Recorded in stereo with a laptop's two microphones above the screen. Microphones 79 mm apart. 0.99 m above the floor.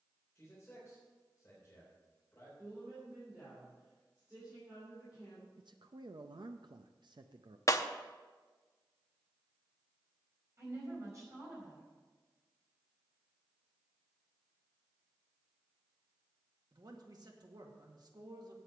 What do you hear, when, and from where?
0.3 s a man speaking: 15° left (ahead or behind), 3.5 m
2.6 s a woman speaking: 15° right (ahead or behind), 3.5 m
5.6 s a man speaking: 70° right (ahead or behind), 0.5 m
7.7 s breaking glass: 45° left (ahead or behind), 0.7 m
10.6 s a woman speaking: 40° right (ahead or behind), 5 m
16.7 s a man speaking: 60° right (ahead or behind), 1.9 m